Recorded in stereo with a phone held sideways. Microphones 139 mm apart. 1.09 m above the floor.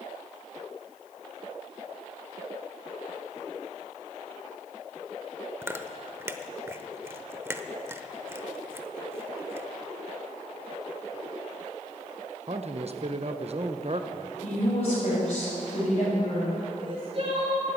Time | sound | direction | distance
5.6 | chewing | 20° right (ahead or behind) | 0.8 m
12.5 | a man speaking | 45° right (ahead or behind) | 0.8 m
14.4 | a woman speaking | 45° left (ahead or behind) | 5 m
16.8 | crying | 40° right (ahead or behind) | 6.5 m